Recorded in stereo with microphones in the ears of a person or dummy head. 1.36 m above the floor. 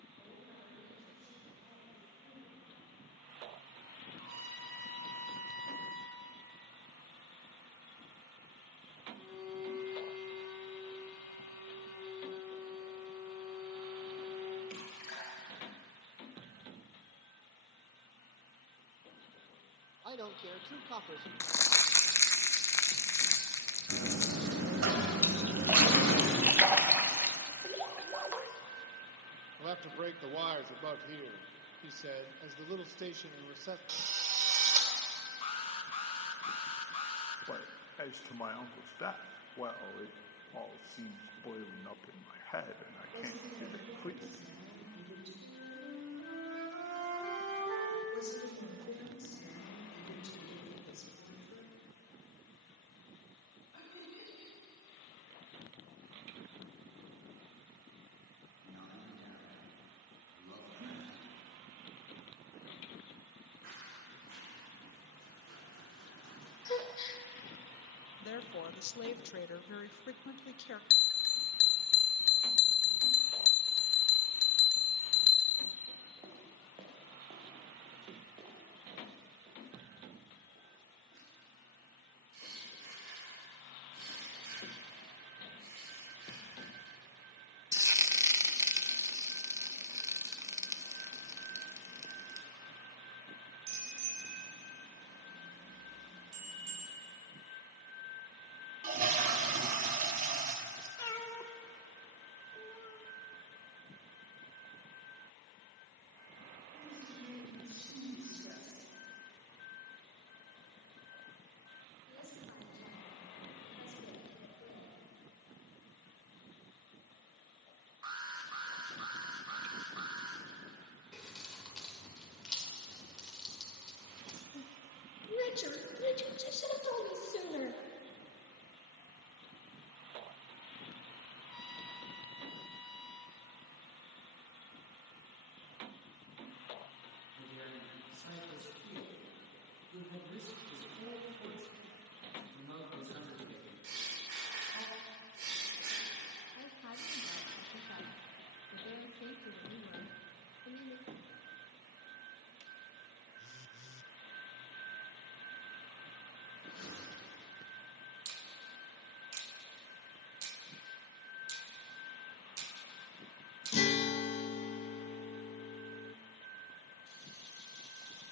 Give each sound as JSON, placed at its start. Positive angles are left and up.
{"t": 0.2, "sound": "a woman speaking", "side_deg": 5, "distance_m": 6.0}
{"t": 4.2, "sound": "a trumpet", "side_deg": -65, "distance_m": 4.5}
{"t": 9.2, "sound": "a violin", "side_deg": -5, "distance_m": 4.0}
{"t": 14.7, "sound": "dripping", "side_deg": 50, "distance_m": 6.5}
{"t": 20.0, "sound": "a man speaking", "side_deg": -25, "distance_m": 1.0}
{"t": 21.4, "sound": "crumpling", "side_deg": 20, "distance_m": 0.6}
{"t": 23.9, "sound": "a buzzer", "side_deg": -80, "distance_m": 5.0}
{"t": 25.2, "sound": "a splash", "side_deg": -10, "distance_m": 1.2}
{"t": 29.6, "sound": "a man speaking", "side_deg": -45, "distance_m": 0.9}
{"t": 33.9, "sound": "a drill", "side_deg": -50, "distance_m": 2.0}
{"t": 35.4, "sound": "an alarm", "side_deg": 30, "distance_m": 1.1}
{"t": 37.5, "sound": "a man speaking", "side_deg": 20, "distance_m": 0.9}
{"t": 43.1, "sound": "a woman speaking", "side_deg": -40, "distance_m": 5.5}
{"t": 45.4, "sound": "a flute", "side_deg": -70, "distance_m": 3.0}
{"t": 48.1, "sound": "a woman speaking", "side_deg": 75, "distance_m": 5.0}
{"t": 53.7, "sound": "laughter", "side_deg": 30, "distance_m": 10.0}
{"t": 58.6, "sound": "a man speaking", "side_deg": -70, "distance_m": 9.0}
{"t": 60.8, "sound": "breathing", "side_deg": -40, "distance_m": 2.5}
{"t": 63.6, "sound": "running footsteps", "side_deg": -60, "distance_m": 7.5}
{"t": 66.7, "sound": "a gasp", "side_deg": 25, "distance_m": 2.5}
{"t": 68.2, "sound": "a woman speaking", "side_deg": 65, "distance_m": 0.7}
{"t": 70.9, "sound": "a bell", "side_deg": 50, "distance_m": 0.5}
{"t": 76.2, "sound": "footsteps", "side_deg": -20, "distance_m": 3.5}
{"t": 82.3, "sound": "breathing", "side_deg": -90, "distance_m": 5.0}
{"t": 87.7, "sound": "frying", "side_deg": -20, "distance_m": 0.8}
{"t": 93.7, "sound": "a bicycle bell", "side_deg": -65, "distance_m": 6.5}
{"t": 98.8, "sound": "a toilet flushing", "side_deg": -45, "distance_m": 1.8}
{"t": 101.0, "sound": "a cat meowing", "side_deg": 15, "distance_m": 1.8}
{"t": 106.7, "sound": "a woman speaking", "side_deg": -5, "distance_m": 8.0}
{"t": 112.1, "sound": "a woman speaking", "side_deg": 55, "distance_m": 6.0}
{"t": 118.0, "sound": "an alarm", "side_deg": -20, "distance_m": 1.8}
{"t": 121.1, "sound": "keys jangling", "side_deg": 0, "distance_m": 3.0}
{"t": 124.5, "sound": "a woman speaking", "side_deg": 35, "distance_m": 1.9}
{"t": 131.4, "sound": "a trumpet", "side_deg": 0, "distance_m": 2.5}
{"t": 137.3, "sound": "a man speaking", "side_deg": -70, "distance_m": 8.0}
{"t": 143.8, "sound": "breathing", "side_deg": -65, "distance_m": 3.5}
{"t": 146.6, "sound": "a woman speaking", "side_deg": 80, "distance_m": 1.6}
{"t": 151.1, "sound": "a cupboard door", "side_deg": -30, "distance_m": 0.7}
{"t": 153.4, "sound": "a phone buzzing", "side_deg": 40, "distance_m": 0.7}
{"t": 156.6, "sound": "a whoosh", "side_deg": 50, "distance_m": 9.5}
{"t": 158.2, "sound": "a finger snap", "side_deg": -75, "distance_m": 2.0}
{"t": 163.7, "sound": "a guitar", "side_deg": 35, "distance_m": 0.7}
{"t": 167.1, "sound": "a camera shutter", "side_deg": 60, "distance_m": 7.0}